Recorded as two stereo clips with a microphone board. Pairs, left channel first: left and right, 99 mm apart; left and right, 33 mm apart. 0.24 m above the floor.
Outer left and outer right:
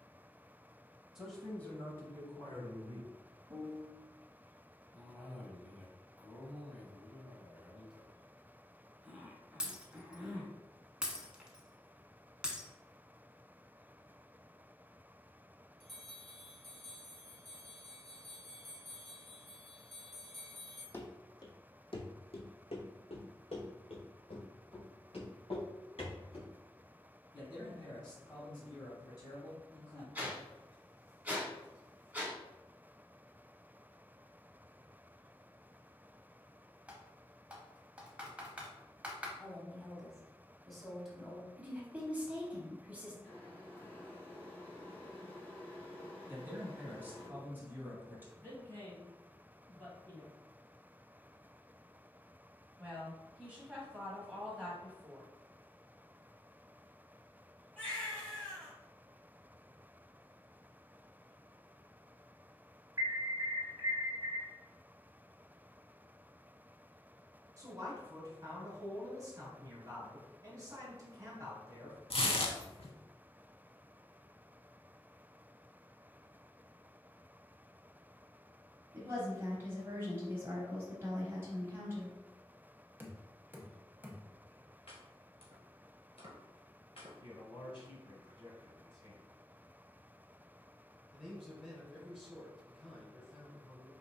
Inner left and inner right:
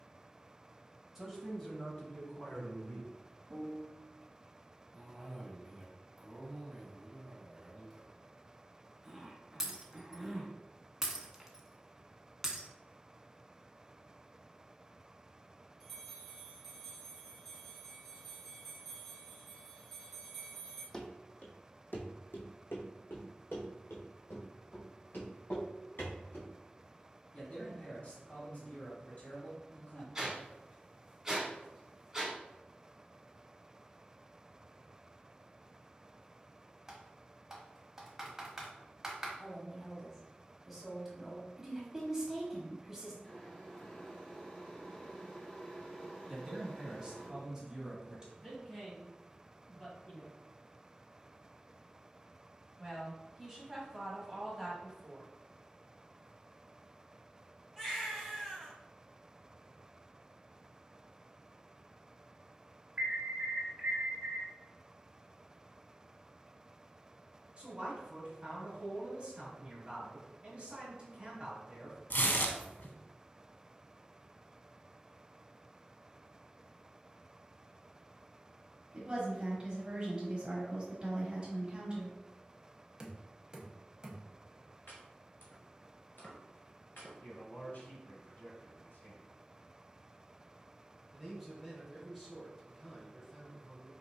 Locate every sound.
1.1 s a man speaking: 5° right (ahead or behind), 1.1 m; by 3.1 s 55° left (ahead or behind), 1.9 m
3.5 s a piano: 20° right (ahead or behind), 1.4 m
4.9 s a cough: 10° right (ahead or behind), 1.0 m
9.6 s breaking glass: 10° right (ahead or behind), 0.7 m
15.8 s a bell: centre (ahead or behind), 1.3 m
20.9 s running footsteps: 20° left (ahead or behind), 0.7 m; by 26.5 s 65° left (ahead or behind), 3 m
27.3 s a man speaking: 35° left (ahead or behind), 1.4 m
30.1 s a whoosh: 15° right (ahead or behind), 1.1 m
36.9 s typing on a keyboard: 15° right (ahead or behind), 0.9 m
39.4 s a woman speaking: centre (ahead or behind), 1.3 m
41.6 s a woman speaking: 15° right (ahead or behind), 1.1 m
43.2 s boiling: 20° left (ahead or behind), 1.2 m
46.3 s a man speaking: 20° right (ahead or behind), 1.2 m
48.4 s a man speaking: 20° left (ahead or behind), 1.3 m
52.8 s a woman speaking: 15° right (ahead or behind), 1.4 m
57.8 s a baby crying: 15° left (ahead or behind), 1.4 m
63.0 s an alarm: 30° right (ahead or behind), 0.9 m
67.6 s a man speaking: 35° right (ahead or behind), 1.7 m
72.1 s tearing paper: 65° left (ahead or behind), 0.5 m
78.9 s a woman speaking: 25° right (ahead or behind), 1.1 m
83.0 s knocking: 20° right (ahead or behind), 0.7 m
84.9 s chopping: 75° left (ahead or behind), 1.6 m
87.2 s a man speaking: 55° left (ahead or behind), 1.9 m
91.1 s a man speaking: 5° left (ahead or behind), 1.8 m